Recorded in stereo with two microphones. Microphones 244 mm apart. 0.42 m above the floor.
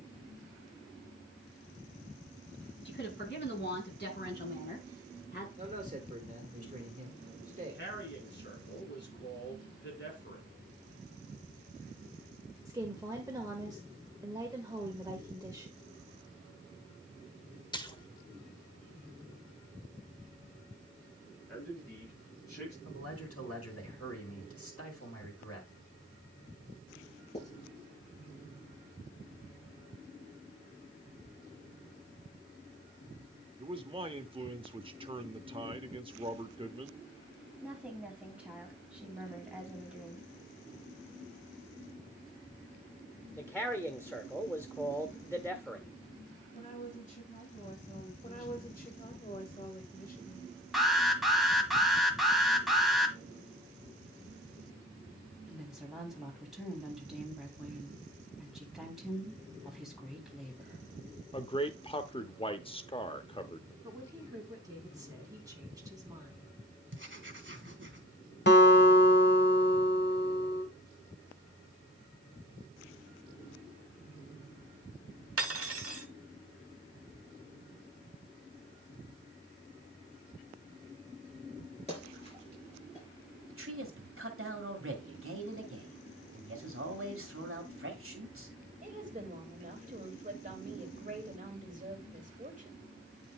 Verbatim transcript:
She could have forgiven the want of deferential manner. Had no, no, said Ferdinand, restraining him from a mistake. The carrying circle was called the deferent. Skin fine bananas and lay them whole in the baking dish. And indeed, Shakespeare... From ledger to ledger they hurry me to stifle my regret. It was my influence which turned the tide against Robert Goodman. Nothing, nothing, child, she murmured as in a dream. The carrying circle was called the deferent. When I was in Chicago, I saw Lake When I was in Chicago, I saw Lake Michigan. When Sir Lancelot returned unto Dame Bragwaine, and she thanked him of his great labour. A great puckered white scar covered them. But when he heard what David said, he changed his mind. The tree has been cut down already, again and again, and yet has always thrown out fresh shoots. It has been long enough to inflict on me a great and undeserved misfortune.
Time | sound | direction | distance
2.9 | a woman speaking | 45° left (ahead or behind) | 3 m
5.6 | a man speaking | 30° right (ahead or behind) | 1.6 m
7.6 | a man speaking | 45° left (ahead or behind) | 4 m
12.7 | a woman speaking | 15° right (ahead or behind) | 1.3 m
17.7 | a splash | 15° left (ahead or behind) | 0.9 m
21.5 | a man speaking | 10° left (ahead or behind) | 6.5 m
22.9 | a man speaking | 65° left (ahead or behind) | 3.5 m
27.3 | writing | 40° left (ahead or behind) | 5 m
33.6 | a man speaking | 20° right (ahead or behind) | 0.8 m
37.6 | a woman speaking | 5° right (ahead or behind) | 3 m
43.4 | a man speaking | 10° left (ahead or behind) | 1.0 m
46.5 | a woman speaking | 30° left (ahead or behind) | 4.5 m
48.2 | a woman speaking | 35° left (ahead or behind) | 1.4 m
50.7 | an alarm | centre (ahead or behind) | 1.7 m
55.5 | a woman speaking | centre (ahead or behind) | 3.5 m
61.3 | a man speaking | 20° left (ahead or behind) | 0.8 m
63.8 | a woman speaking | 15° right (ahead or behind) | 3 m
66.9 | writing | 50° right (ahead or behind) | 1.8 m
68.5 | a guitar | 40° left (ahead or behind) | 1.2 m
75.4 | cutlery clinking | 60° right (ahead or behind) | 1.0 m
81.9 | a splash | 25° left (ahead or behind) | 5.5 m
83.5 | a man speaking | 55° right (ahead or behind) | 1.8 m
88.8 | a woman speaking | 30° right (ahead or behind) | 2.5 m